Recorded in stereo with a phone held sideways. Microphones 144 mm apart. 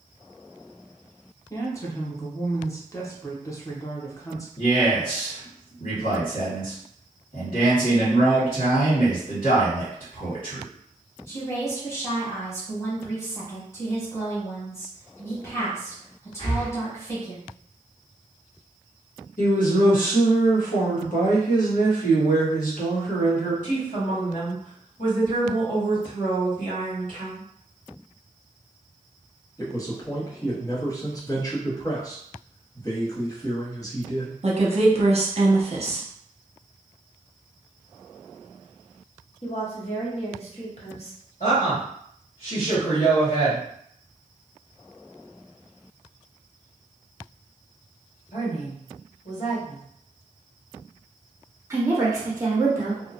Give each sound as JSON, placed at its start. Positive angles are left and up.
{"t": 1.5, "sound": "a woman speaking", "side_deg": 20, "distance_m": 0.8}
{"t": 4.6, "sound": "a man speaking", "side_deg": 70, "distance_m": 1.7}
{"t": 11.3, "sound": "a woman speaking", "side_deg": 20, "distance_m": 1.5}
{"t": 16.4, "sound": "breathing", "side_deg": 40, "distance_m": 1.3}
{"t": 19.4, "sound": "a woman speaking", "side_deg": 70, "distance_m": 1.2}
{"t": 23.6, "sound": "a woman speaking", "side_deg": 60, "distance_m": 1.8}
{"t": 29.6, "sound": "a man speaking", "side_deg": 25, "distance_m": 1.1}
{"t": 34.4, "sound": "a woman speaking", "side_deg": -45, "distance_m": 0.8}
{"t": 39.4, "sound": "a woman speaking", "side_deg": 45, "distance_m": 1.0}
{"t": 41.4, "sound": "a woman speaking", "side_deg": 60, "distance_m": 1.7}
{"t": 48.3, "sound": "a woman speaking", "side_deg": 55, "distance_m": 1.8}
{"t": 51.7, "sound": "a woman speaking", "side_deg": -20, "distance_m": 0.7}